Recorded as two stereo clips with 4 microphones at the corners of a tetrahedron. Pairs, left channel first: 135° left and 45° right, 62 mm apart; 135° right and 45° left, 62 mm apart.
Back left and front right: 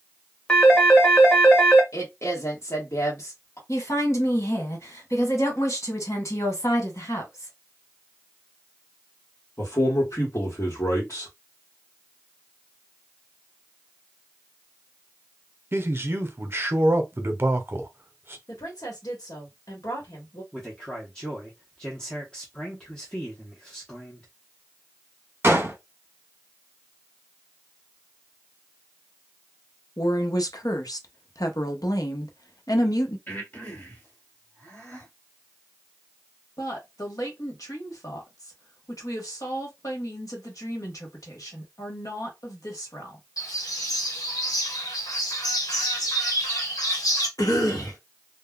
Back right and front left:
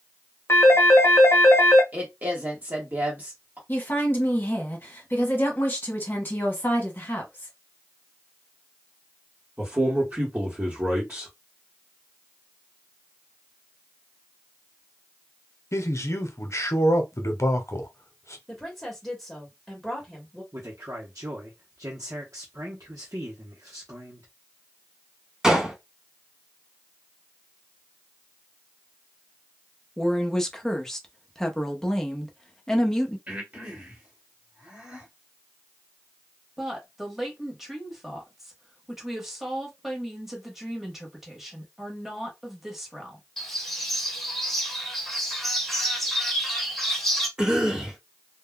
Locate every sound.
0.5 s a phone ringing: 160° right, 0.9 m
1.9 s a woman speaking: 105° left, 1.0 m
3.7 s a woman speaking: 165° left, 1.3 m
9.6 s a man speaking: 100° left, 1.1 m
15.7 s a man speaking: 95° right, 0.7 m
18.5 s a woman speaking: 140° left, 1.0 m
20.5 s a man speaking: 65° left, 0.8 m
25.4 s a gunshot: 30° right, 0.9 m
30.0 s a woman speaking: 140° left, 0.6 m
33.3 s breathing: 100° left, 1.7 m
36.6 s a woman speaking: 130° left, 1.2 m
43.4 s a bird: 140° left, 1.1 m
47.4 s a cough: 120° left, 1.0 m